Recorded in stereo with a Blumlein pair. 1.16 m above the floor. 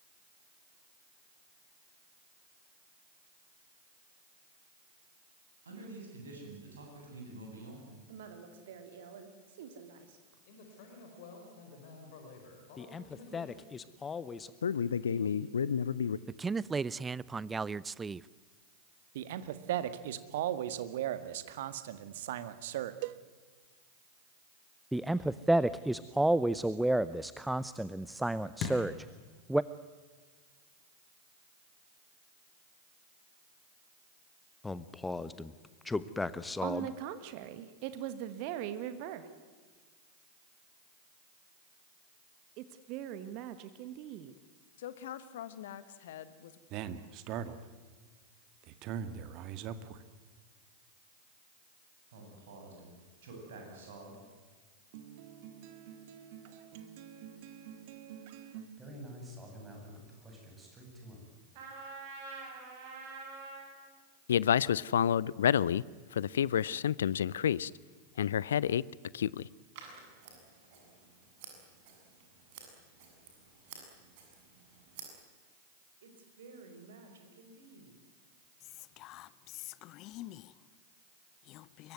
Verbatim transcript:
Under these conditions, the talk could lead to voting only. The mother looks very ill and seems unnice. In the train of wealth and demand for labor. The empathetic is always... Thirdly, they gave me read never be read. But Kenneth laid his hand upon Galliard's sleeve. The empathetic is always aware of this constant and silent search. The empathetic is always aware of this constant and silent surge. What? Tom paused and choked back a sob. On the contrary, it was the very reverse. It's very magic indeed. So Count Frontenac's head was... Then, startled, they turned their eyes upward. Tom paused and choked back a sob. Perry and I sought him out and put the question straight to him. The advice was followed readily, for the feverish symptoms increased, and her head ached acutely. Stop screaming. You'll blood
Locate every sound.
5.7 s a man speaking: 70° right, 9.5 m
8.1 s a woman speaking: 55° right, 3 m
10.5 s a man speaking: 50° left, 5 m
12.8 s a man speaking: 20° left, 0.9 m
14.6 s a man speaking: 70° left, 0.6 m
16.3 s a man speaking: 15° right, 0.5 m
19.1 s a man speaking: 55° right, 1.7 m
23.0 s a cowbell: 50° right, 0.6 m
24.9 s a man speaking: 5° right, 0.6 m
28.6 s a thud: 35° left, 4 m
34.6 s a man speaking: 10° left, 1.1 m
36.6 s a woman speaking: 45° right, 1.9 m
42.6 s a woman speaking: 40° right, 1.3 m
44.8 s a woman speaking: 55° left, 1.5 m
46.7 s a man speaking: 40° right, 1.8 m
52.1 s a man speaking: 60° right, 9.5 m
54.9 s a guitar: 50° right, 2 m
58.8 s a man speaking: 10° right, 9 m
61.5 s a trumpet: 50° right, 9.5 m
64.3 s a man speaking: 65° left, 0.5 m
69.8 s scissors: 50° right, 7 m
76.0 s a woman speaking: 60° right, 5 m
78.6 s whispering: 40° left, 0.7 m